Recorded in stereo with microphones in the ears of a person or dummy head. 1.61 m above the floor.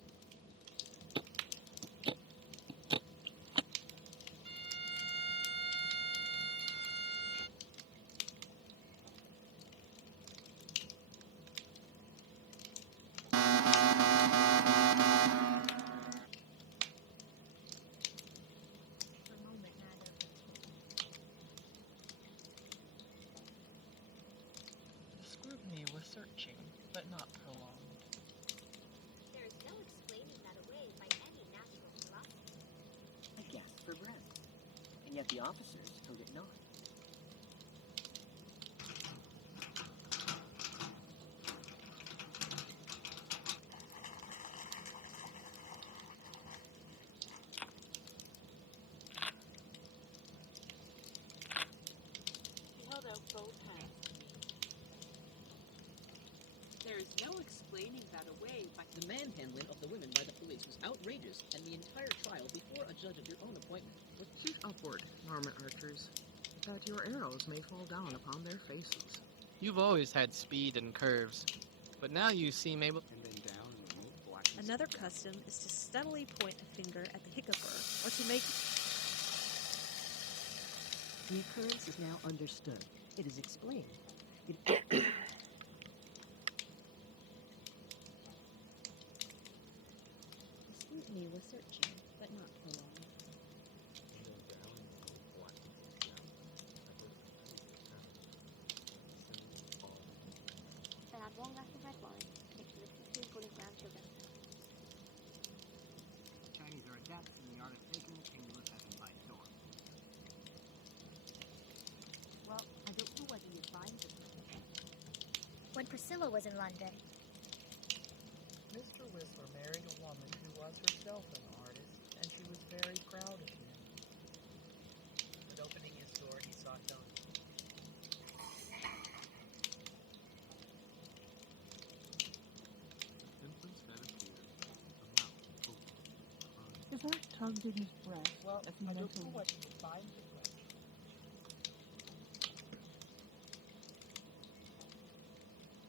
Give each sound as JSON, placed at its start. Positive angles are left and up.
{"t": 1.1, "sound": "ticking", "side_deg": -20}
{"t": 4.5, "sound": "a violin", "side_deg": -25}
{"t": 13.3, "sound": "an alarm", "side_deg": -65}
{"t": 19.3, "sound": "a woman speaking", "side_deg": 65}
{"t": 25.2, "sound": "a woman speaking", "side_deg": 0}
{"t": 29.3, "sound": "a woman speaking", "side_deg": 55}
{"t": 33.4, "sound": "a man speaking", "side_deg": 30}
{"t": 38.8, "sound": "a rattle", "side_deg": 80}
{"t": 43.7, "sound": "crushing", "side_deg": 40}
{"t": 47.6, "sound": "a camera shutter", "side_deg": 5}
{"t": 52.8, "sound": "a woman speaking", "side_deg": 25}
{"t": 56.8, "sound": "a woman speaking", "side_deg": 70}
{"t": 58.9, "sound": "a man speaking", "side_deg": 50}
{"t": 64.4, "sound": "a woman speaking", "side_deg": 20}
{"t": 69.6, "sound": "a man speaking", "side_deg": -75}
{"t": 73.1, "sound": "a man speaking", "side_deg": 70}
{"t": 74.6, "sound": "a woman speaking", "side_deg": 50}
{"t": 77.5, "sound": "a hiss", "side_deg": 70}
{"t": 81.3, "sound": "a man speaking", "side_deg": 80}
{"t": 84.7, "sound": "throat clearing", "side_deg": -30}
{"t": 90.7, "sound": "a woman speaking", "side_deg": 40}
{"t": 94.1, "sound": "a man speaking", "side_deg": 60}
{"t": 101.1, "sound": "a woman speaking", "side_deg": -5}
{"t": 106.5, "sound": "a man speaking", "side_deg": -10}
{"t": 112.5, "sound": "a woman speaking", "side_deg": 65}
{"t": 115.8, "sound": "a woman speaking", "side_deg": 45}
{"t": 118.7, "sound": "a woman speaking", "side_deg": 15}
{"t": 125.5, "sound": "a man speaking", "side_deg": -50}
{"t": 128.2, "sound": "dishes clattering", "side_deg": -45}
{"t": 133.2, "sound": "a man speaking", "side_deg": 25}
{"t": 136.9, "sound": "a woman speaking", "side_deg": -20}
{"t": 138.4, "sound": "a woman speaking", "side_deg": 30}
{"t": 142.7, "sound": "a thud", "side_deg": -45}